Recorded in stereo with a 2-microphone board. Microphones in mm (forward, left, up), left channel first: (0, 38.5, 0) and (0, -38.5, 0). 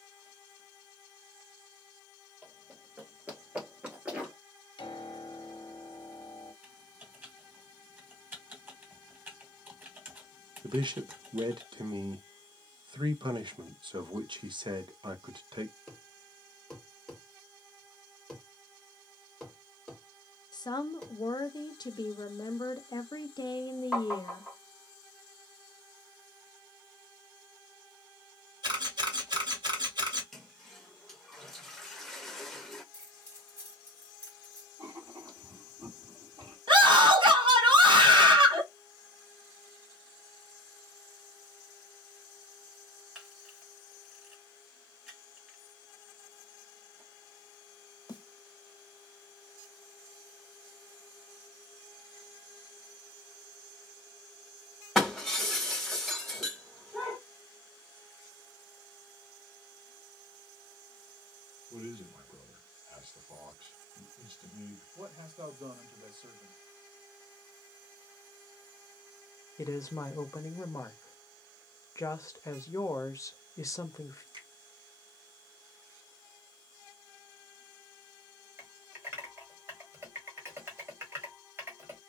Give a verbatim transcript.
The bishop read to me three punishments, of which he said I could take. Some worthy to be remembered every day in the year. What is it, my brother? Asked the fox. Instantly, what hast thou done unto thy servant? It is my opening remark, just as yours is something.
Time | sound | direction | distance
2.4 | running footsteps | 15° right (ahead or behind) | 1.6 m
4.8 | a piano | 80° left | 0.9 m
6.6 | typing on a keyboard | 20° right (ahead or behind) | 1.5 m
10.6 | a man speaking | 70° right (ahead or behind) | 0.6 m
15.9 | a thud | 5° left (ahead or behind) | 1.0 m
20.5 | a woman speaking | 55° left (ahead or behind) | 0.5 m
23.9 | tapping | 5° right (ahead or behind) | 0.9 m
28.6 | a camera shutter | 60° right (ahead or behind) | 1.7 m
30.3 | a toilet flushing | centre (ahead or behind) | 0.7 m
32.9 | keys jangling | 35° right (ahead or behind) | 1.3 m
34.8 | writing | 55° right (ahead or behind) | 1.7 m
36.7 | a scream | 80° right | 1.7 m
43.1 | a camera shutter | 5° right (ahead or behind) | 1.6 m
48.1 | a snare drum | 55° left (ahead or behind) | 0.9 m
55.0 | breaking glass | centre (ahead or behind) | 1.2 m
61.7 | a man speaking | 85° right | 1.5 m
65.0 | a man speaking | 75° right (ahead or behind) | 1.2 m
69.6 | a woman speaking | 40° left (ahead or behind) | 0.6 m
74.3 | a finger snap | 70° right (ahead or behind) | 1.3 m
78.6 | typing on a keyboard | 30° right (ahead or behind) | 1.3 m